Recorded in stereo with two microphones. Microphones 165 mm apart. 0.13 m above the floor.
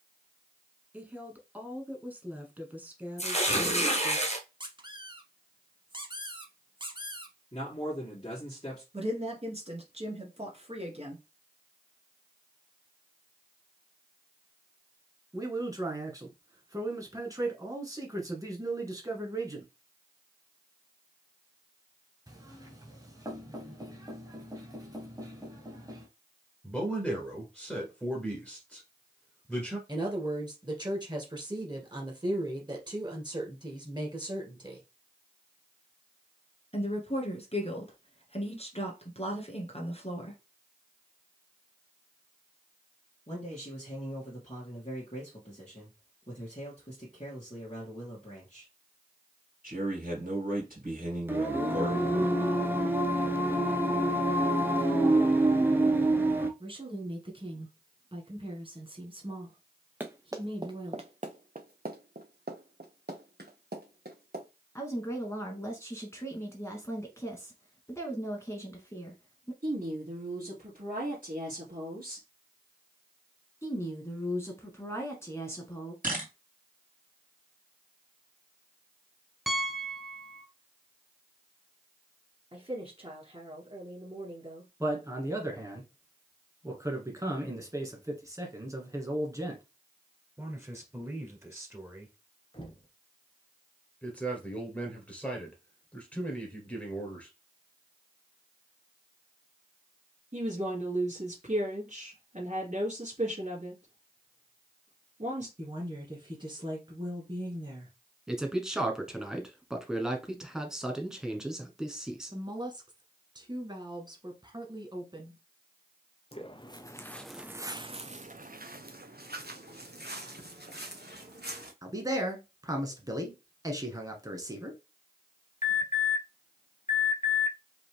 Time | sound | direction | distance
0.9 | a woman speaking | 10° right (ahead or behind) | 1.1 m
3.2 | tearing paper | 45° left (ahead or behind) | 1.5 m
4.6 | a squeak | 30° right (ahead or behind) | 1.0 m
7.5 | a man speaking | 30° left (ahead or behind) | 2.5 m
8.9 | a woman speaking | 40° right (ahead or behind) | 1.9 m
15.3 | a man speaking | 20° right (ahead or behind) | 1.5 m
22.3 | knocking | 20° right (ahead or behind) | 2 m
26.6 | a man speaking | centre (ahead or behind) | 1.6 m
29.9 | a woman speaking | 25° right (ahead or behind) | 2 m
36.7 | a woman speaking | 40° left (ahead or behind) | 1.7 m
43.3 | a man speaking | 40° left (ahead or behind) | 2.5 m
49.6 | a man speaking | 60° right (ahead or behind) | 3 m
51.3 | singing | 15° right (ahead or behind) | 0.9 m
56.6 | a woman speaking | 35° right (ahead or behind) | 1.6 m
60.0 | running footsteps | 10° right (ahead or behind) | 1.1 m
64.8 | a woman speaking | 15° left (ahead or behind) | 1.2 m
69.6 | a woman speaking | 55° right (ahead or behind) | 2.5 m
73.6 | a woman speaking | 15° left (ahead or behind) | 1.2 m
76.0 | a camera shutter | 55° right (ahead or behind) | 3 m
79.5 | a piano | centre (ahead or behind) | 0.5 m
82.5 | a woman speaking | 35° right (ahead or behind) | 2 m
84.8 | a man speaking | 20° right (ahead or behind) | 1.6 m
90.4 | a man speaking | 15° right (ahead or behind) | 1.8 m
92.5 | knocking | 35° left (ahead or behind) | 1.5 m
94.0 | a man speaking | 10° left (ahead or behind) | 2 m
100.3 | a woman speaking | 45° right (ahead or behind) | 2.5 m
105.6 | a woman speaking | 30° right (ahead or behind) | 1.7 m
108.3 | a man speaking | 5° right (ahead or behind) | 1.0 m
112.3 | a woman speaking | 25° right (ahead or behind) | 1.2 m
116.3 | footsteps | 35° left (ahead or behind) | 0.8 m
121.8 | a man speaking | 20° right (ahead or behind) | 1.4 m
125.6 | an alarm | 50° left (ahead or behind) | 1.3 m